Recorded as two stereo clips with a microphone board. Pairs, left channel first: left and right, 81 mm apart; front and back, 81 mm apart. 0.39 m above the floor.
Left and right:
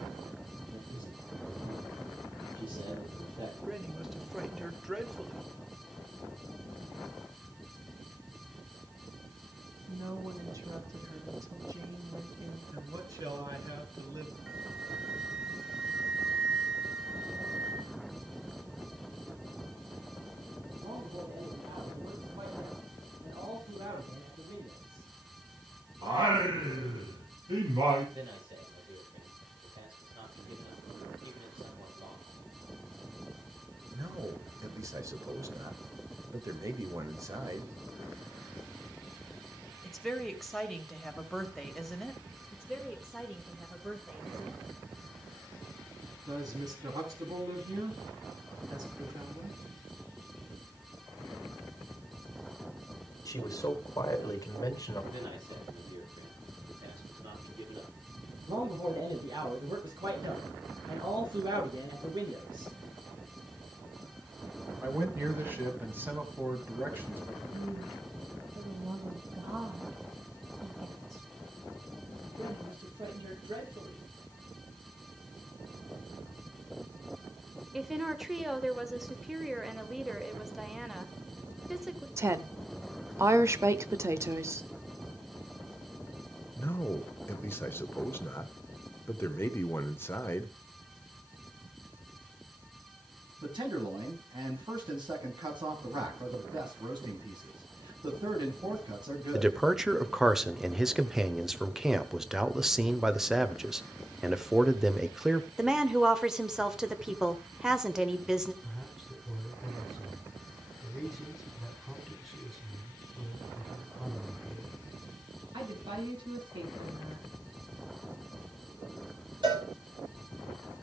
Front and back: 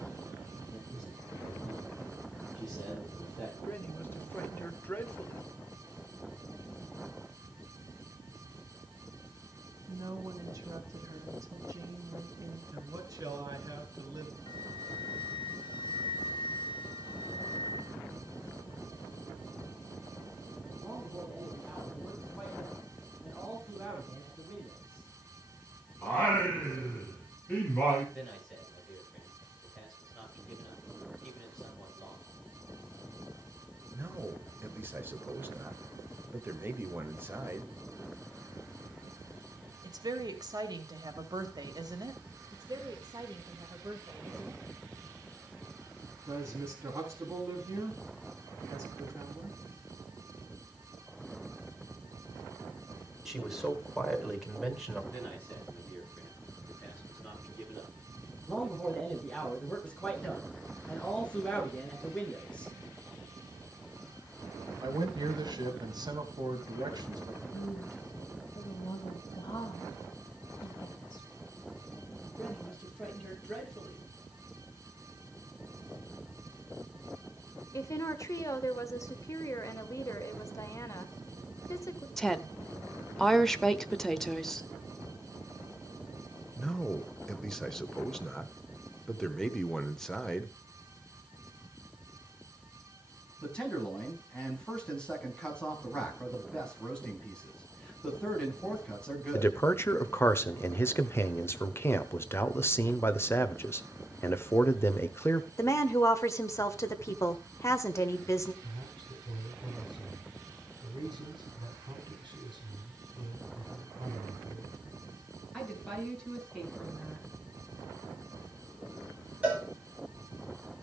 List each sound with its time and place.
0.7 s a man speaking: 80° right, 9.5 m
3.7 s a man speaking: 10° right, 1.1 m
9.9 s a woman speaking: 135° right, 3 m
12.7 s a man speaking: 135° right, 3.5 m
14.5 s a flute: 10° right, 1.0 m
20.8 s a man speaking: 90° right, 3.5 m
26.0 s singing: 70° right, 5.5 m
28.1 s a man speaking: 85° right, 8.5 m
33.9 s a man speaking: 125° right, 1.5 m
39.8 s a woman speaking: 175° left, 2.0 m
42.5 s a woman speaking: 165° right, 2 m
46.3 s a woman speaking: 115° right, 3.5 m
53.2 s a man speaking: 95° left, 1.8 m
55.1 s a man speaking: 70° right, 7 m
58.5 s a man speaking: 80° right, 7 m
64.8 s a man speaking: 155° right, 2.5 m
67.5 s a woman speaking: 40° right, 1.8 m
72.4 s a man speaking: 80° right, 8.5 m
77.7 s a woman speaking: 5° right, 1.2 m
82.2 s a woman speaking: 80° right, 0.9 m
86.6 s a man speaking: 80° left, 0.9 m
93.4 s a man speaking: 75° right, 4 m
99.3 s a man speaking: 10° right, 0.9 m
105.6 s a woman speaking: 10° right, 1.2 m
108.6 s a man speaking: straight behind, 3.5 m
115.5 s a woman speaking: 80° right, 5.5 m
119.4 s a cowbell: 105° right, 4.5 m